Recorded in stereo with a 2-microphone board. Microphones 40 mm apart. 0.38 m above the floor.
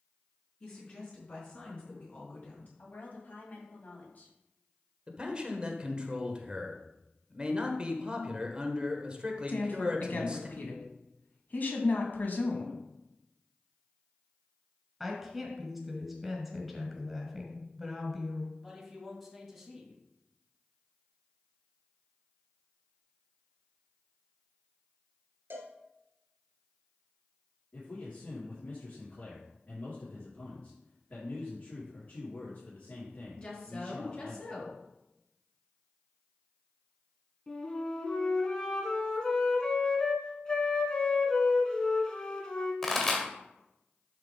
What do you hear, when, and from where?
0.6 s a woman speaking: 30° left (ahead or behind), 5 m; by 2.7 s 40° left (ahead or behind), 4 m
2.8 s a woman speaking: 45° left (ahead or behind), 3 m
5.1 s a man speaking: 25° right (ahead or behind), 1.3 m
9.5 s a woman speaking: 45° left (ahead or behind), 2 m
15.0 s a woman speaking: 5° right (ahead or behind), 2.5 m
18.6 s a man speaking: centre (ahead or behind), 2 m
25.5 s a cowbell: 65° right (ahead or behind), 1.8 m
27.7 s a man speaking: 40° left (ahead or behind), 5 m
33.4 s a woman speaking: 30° left (ahead or behind), 4.5 m
37.5 s a flute: 20° left (ahead or behind), 2 m
42.8 s a pop: 10° left (ahead or behind), 1.9 m